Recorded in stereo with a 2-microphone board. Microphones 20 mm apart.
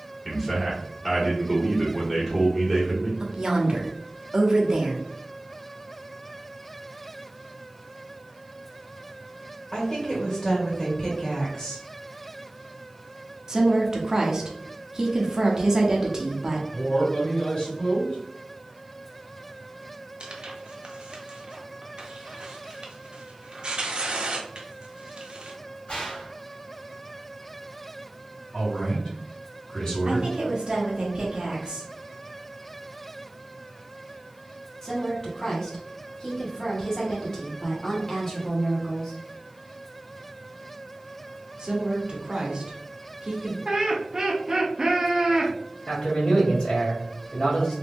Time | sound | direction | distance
0.2 | a man speaking | 10° left (ahead or behind) | 1.7 m
3.2 | a woman speaking | 30° right (ahead or behind) | 0.8 m
9.7 | a woman speaking | 35° left (ahead or behind) | 1.8 m
13.5 | a woman speaking | 20° right (ahead or behind) | 0.8 m
16.7 | a man speaking | 45° left (ahead or behind) | 1.9 m
20.2 | tearing paper | 45° right (ahead or behind) | 0.6 m
25.9 | a gunshot | 75° left (ahead or behind) | 1.9 m
28.5 | a man speaking | 45° left (ahead or behind) | 1.7 m
30.1 | a woman speaking | 35° right (ahead or behind) | 1.0 m
34.8 | a woman speaking | 30° left (ahead or behind) | 1.2 m
41.6 | a woman speaking | 35° right (ahead or behind) | 0.9 m
43.6 | laughter | 20° right (ahead or behind) | 0.7 m
45.9 | a man speaking | 35° left (ahead or behind) | 1.9 m